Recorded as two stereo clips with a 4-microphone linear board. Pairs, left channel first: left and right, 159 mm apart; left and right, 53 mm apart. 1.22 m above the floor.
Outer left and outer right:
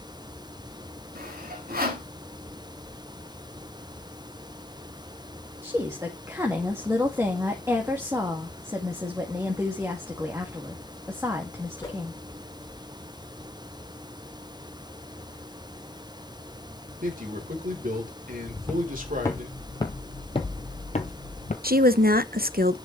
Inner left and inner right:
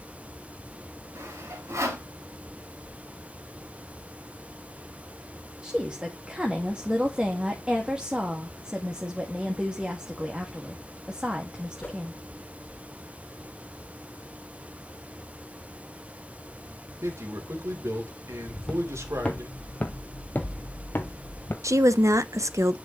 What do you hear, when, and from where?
1.1 s sawing: 70° right (ahead or behind), 3 m
5.6 s a woman speaking: 15° right (ahead or behind), 2 m
11.8 s a whoosh: 20° left (ahead or behind), 6.5 m
17.0 s a man speaking: 60° right (ahead or behind), 3.5 m
18.5 s footsteps: 10° left (ahead or behind), 2.5 m; by 21.5 s 50° left (ahead or behind), 1.8 m
21.6 s a woman speaking: 70° right (ahead or behind), 0.8 m